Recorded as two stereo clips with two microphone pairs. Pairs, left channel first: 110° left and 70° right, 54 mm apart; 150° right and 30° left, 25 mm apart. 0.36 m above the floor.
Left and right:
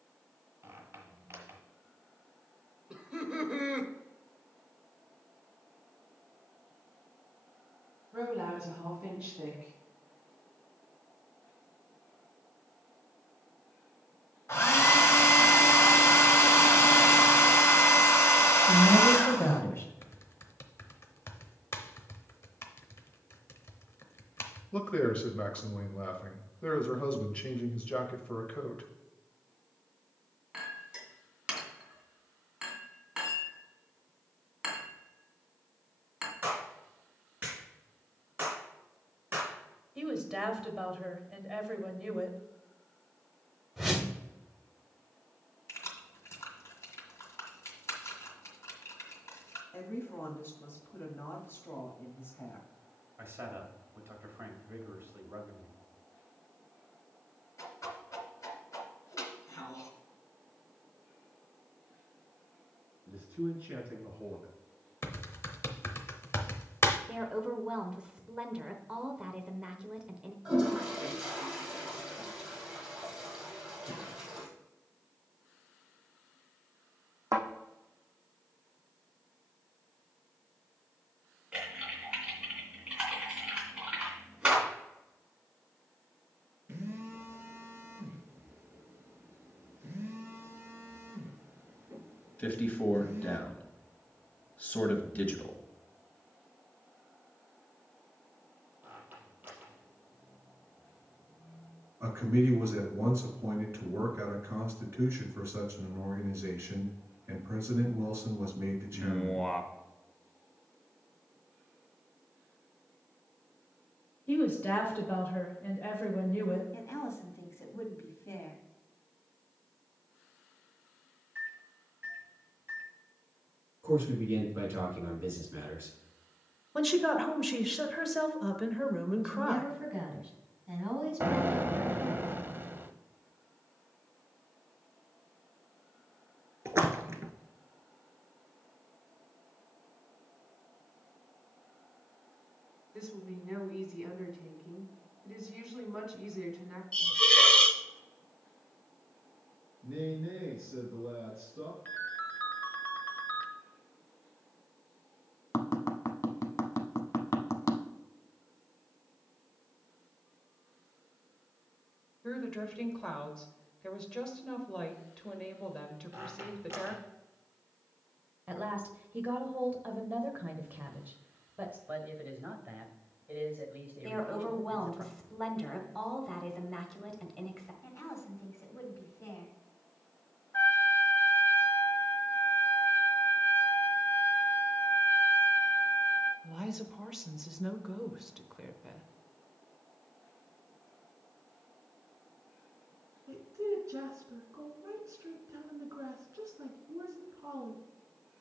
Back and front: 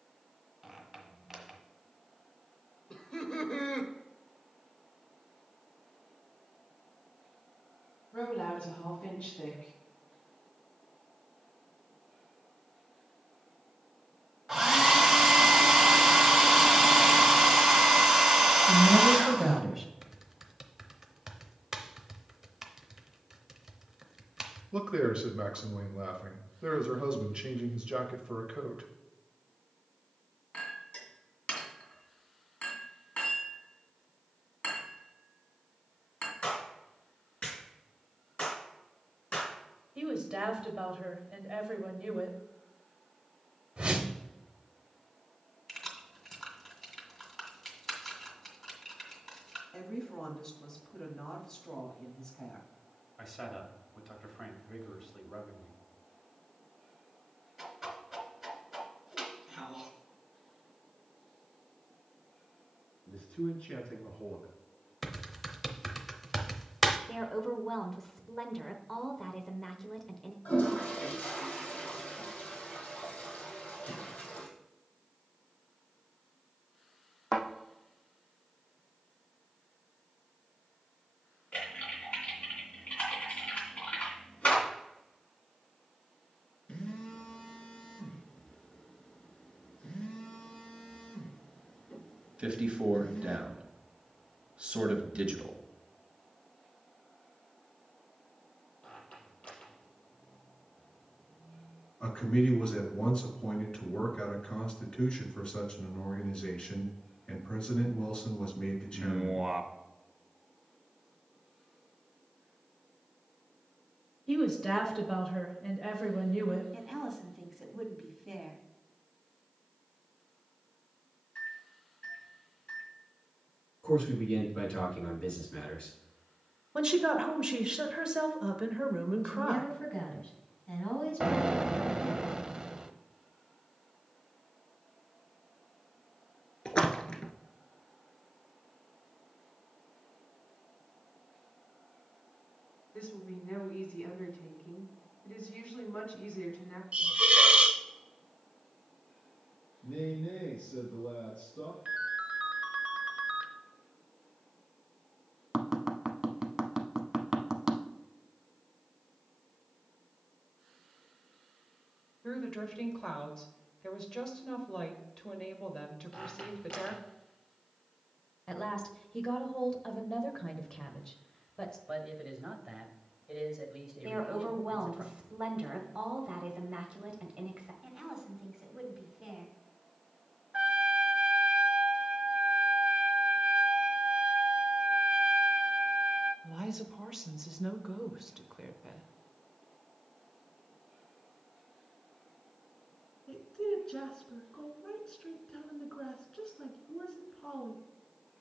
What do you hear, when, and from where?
0.6 s a squeak: 45° right, 1.5 m
2.9 s laughter: 130° right, 1.3 m
8.1 s a woman speaking: 130° right, 3 m
14.5 s a hair dryer: 100° left, 2 m
18.6 s a woman speaking: 115° left, 1.7 m
20.0 s typing on a keyboard: 100° left, 0.7 m
24.7 s a man speaking: 50° left, 1.2 m
30.5 s a clink: 140° right, 2.5 m
36.4 s a clap: 120° right, 3.5 m
40.0 s a woman speaking: 5° left, 1.8 m
43.8 s a whoosh: 15° left, 1.6 m
45.7 s keys jangling: 130° left, 2 m
49.7 s a woman speaking: 140° left, 1.7 m
53.2 s a man speaking: 80° right, 2.0 m
57.6 s a whoosh: 105° left, 2.5 m
63.1 s a man speaking: 130° right, 4.5 m
65.0 s typing on a keyboard: 120° left, 0.8 m
67.1 s a woman speaking: 90° right, 0.8 m
70.5 s a toilet flushing: 140° right, 3 m
77.3 s a thud: 90° right, 2 m
81.5 s typing on a keyboard: 135° right, 2.5 m
86.7 s a phone buzzing: 115° right, 3 m
92.4 s a man speaking: 55° left, 1.6 m
98.8 s a squeak: 120° right, 4.5 m
102.0 s a man speaking: 105° right, 3.5 m
108.9 s a man speaking: 55° left, 0.9 m
114.3 s a woman speaking: 130° left, 1.6 m
116.7 s a woman speaking: 120° left, 1.9 m
121.3 s a microwave: 115° right, 2.5 m
123.8 s a man speaking: 115° right, 4 m
126.8 s a woman speaking: 20° left, 1.1 m
129.2 s a woman speaking: 135° right, 3.5 m
131.2 s an explosion: 30° right, 0.6 m
136.7 s a splash: 105° right, 0.9 m
142.9 s a woman speaking: 145° right, 2.5 m
146.9 s a hiss: 40° left, 0.7 m
149.8 s a man speaking: 115° right, 3 m
151.8 s a ringtone: 70° left, 1.0 m
155.5 s tapping: 95° left, 0.6 m
162.2 s a woman speaking: 175° left, 1.5 m
166.1 s a squeak: 105° right, 3.5 m
168.5 s a woman speaking: 110° right, 1.3 m
171.9 s a man speaking: 35° right, 1.7 m
174.0 s a woman speaking: 30° left, 1.7 m
177.8 s a woman speaking: 105° left, 2.5 m
180.5 s a trumpet: 65° left, 0.7 m
186.4 s a woman speaking: 5° right, 0.8 m
193.3 s a woman speaking: 85° right, 3.5 m